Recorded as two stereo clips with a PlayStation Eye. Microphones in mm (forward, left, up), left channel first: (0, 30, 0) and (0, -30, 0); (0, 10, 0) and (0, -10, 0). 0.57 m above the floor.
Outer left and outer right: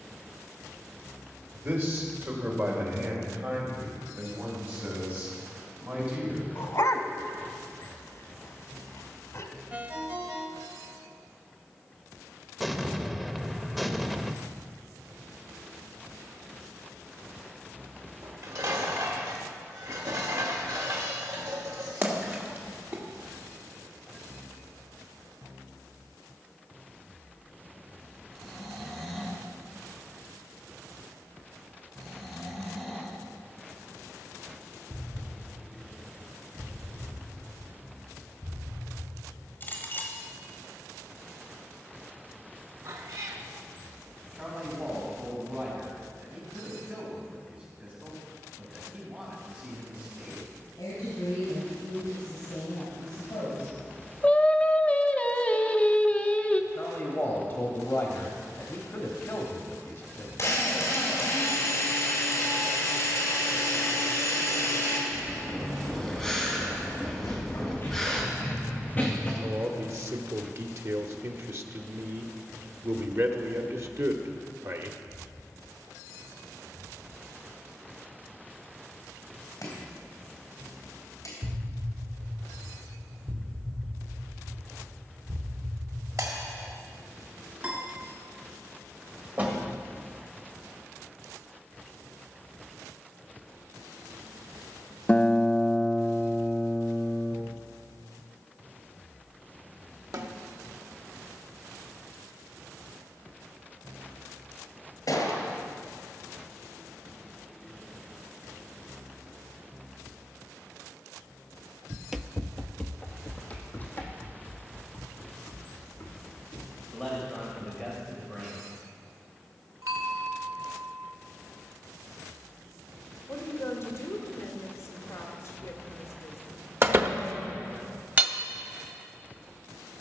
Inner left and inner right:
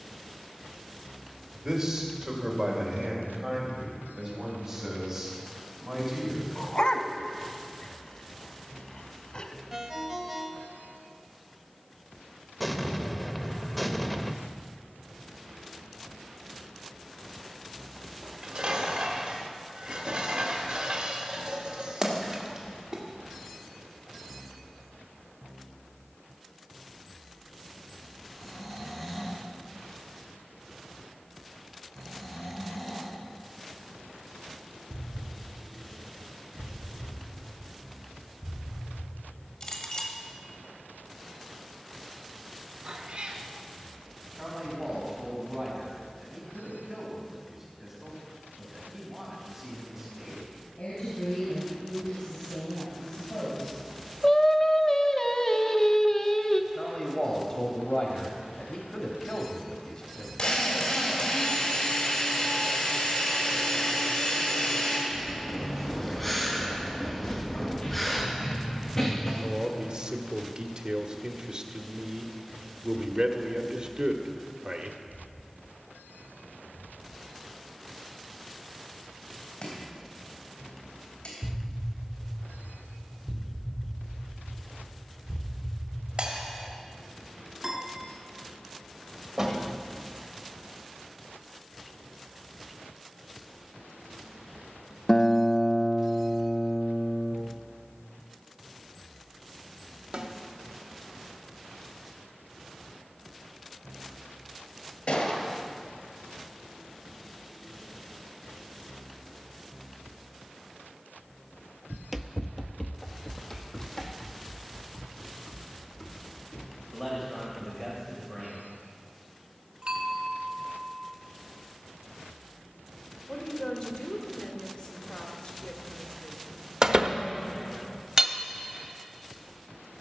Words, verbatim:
This took her by the hand kindly, as one who says, "My dear." Charlie Wall told Ryder that he could have killed him with his pistol, but that he wanted to see him escape. Eric agreed and concluded to sustain that presuppose. Charlie Wall told Ryder that he could have killed him with his pistol. All these simple details interested me will be readily understood, right? Blood is drawn from the guts to the brain. What are you going to do with the magnificent profits you get from this vision?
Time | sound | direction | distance
1.5 | a man speaking | 40° right (ahead or behind) | 2 m
6.5 | a dog barking | 65° left (ahead or behind) | 0.9 m
9.7 | a ringtone | 30° right (ahead or behind) | 1.4 m
12.6 | an explosion | centre (ahead or behind) | 0.6 m
18.2 | dishes clattering | 70° right (ahead or behind) | 1.6 m
22.0 | a splash | 35° right (ahead or behind) | 1.8 m
28.3 | snoring | 5° right (ahead or behind) | 2.0 m
34.9 | an explosion | 55° left (ahead or behind) | 0.8 m
39.6 | a clink | 35° left (ahead or behind) | 1.5 m
42.9 | a cat meowing | 80° right | 1.4 m
44.3 | a man speaking | 25° right (ahead or behind) | 4 m
50.8 | a woman speaking | 75° left (ahead or behind) | 3.5 m
54.2 | singing | 20° left (ahead or behind) | 0.6 m
56.7 | a man speaking | 45° left (ahead or behind) | 1.1 m
60.4 | a drill | 50° left (ahead or behind) | 3 m
65.1 | breathing | 5° left (ahead or behind) | 2.5 m
67.2 | running footsteps | 45° left (ahead or behind) | 3 m
69.4 | a man speaking | 50° right (ahead or behind) | 1.1 m
75.0 | footsteps | 55° left (ahead or behind) | 1.2 m
79.6 | chopping | 65° left (ahead or behind) | 3.5 m
81.4 | an explosion | 55° right (ahead or behind) | 1.9 m
86.2 | breaking glass | 70° right (ahead or behind) | 1.8 m
87.6 | a piano | 25° right (ahead or behind) | 1.4 m
89.4 | a door slam | 30° right (ahead or behind) | 1.9 m
95.1 | a guitar | 20° left (ahead or behind) | 0.8 m
100.1 | a snare drum | 75° right (ahead or behind) | 1.0 m
105.1 | a gunshot | 75° left (ahead or behind) | 2 m
111.9 | running footsteps | 15° right (ahead or behind) | 0.8 m
116.9 | a man speaking | 5° left (ahead or behind) | 2 m
119.8 | a bell | 75° right (ahead or behind) | 1.1 m
123.3 | a woman speaking | 55° left (ahead or behind) | 1.9 m
126.8 | a door slam | 40° right (ahead or behind) | 0.7 m
128.2 | hammering | 30° right (ahead or behind) | 0.9 m